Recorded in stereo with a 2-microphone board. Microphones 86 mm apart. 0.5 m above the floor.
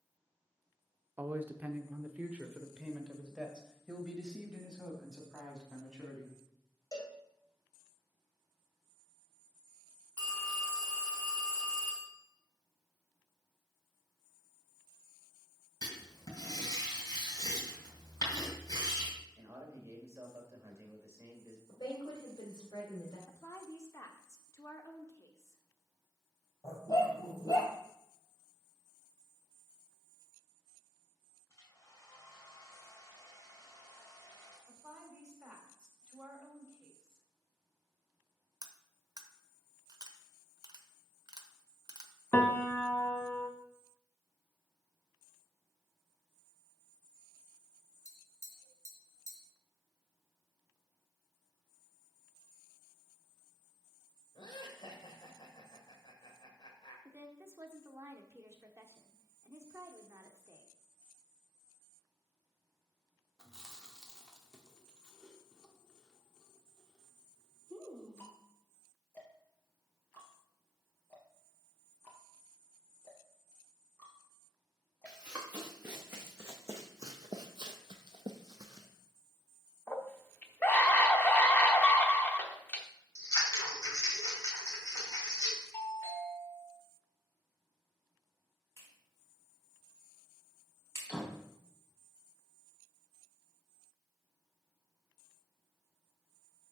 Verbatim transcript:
always depending on the future for the payment of his debts. He will be deceived in his hope and surprised by maturity. In autumn, he gave himself up to hunting with the same business. A banquet has been spread in the deck. Apply these facts to our own case. Apply these facts to our own case. Then this wasn't the line of Peter's profession, and his pride was not at stake.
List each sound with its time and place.
1.2 s a man speaking: 25° right (ahead or behind), 0.7 m; by 6.3 s 5° right (ahead or behind), 3 m
6.9 s a cowbell: 45° left (ahead or behind), 2 m
10.2 s a phone ringing: 25° right (ahead or behind), 3.5 m
15.8 s writing: 50° left (ahead or behind), 4 m
19.4 s a man speaking: 35° right (ahead or behind), 2 m
21.7 s a woman speaking: 55° left (ahead or behind), 2.5 m
23.3 s a woman speaking: 35° left (ahead or behind), 1.1 m
26.6 s a dog barking: 40° left (ahead or behind), 4.5 m
31.5 s a hair dryer: 35° left (ahead or behind), 4 m
34.7 s a woman speaking: 10° right (ahead or behind), 3 m
38.6 s cutlery clinking: 50° right (ahead or behind), 0.9 m
42.3 s a piano: 20° left (ahead or behind), 0.9 m
48.0 s tapping: 30° right (ahead or behind), 1.7 m
54.4 s laughter: 60° left (ahead or behind), 2 m
57.0 s a woman speaking: 30° right (ahead or behind), 0.9 m
63.4 s chewing: 5° left (ahead or behind), 1.4 m
68.2 s ticking: 20° left (ahead or behind), 3 m
75.0 s running footsteps: 15° right (ahead or behind), 3.5 m; by 78.9 s 40° right (ahead or behind), 1.5 m
79.9 s a scream: 20° left (ahead or behind), 1.0 m
83.2 s scissors: 35° left (ahead or behind), 3 m
85.7 s a doorbell: 30° left (ahead or behind), 2.5 m
88.8 s a clap: 30° left (ahead or behind), 4 m
91.1 s a door slam: 30° left (ahead or behind), 3 m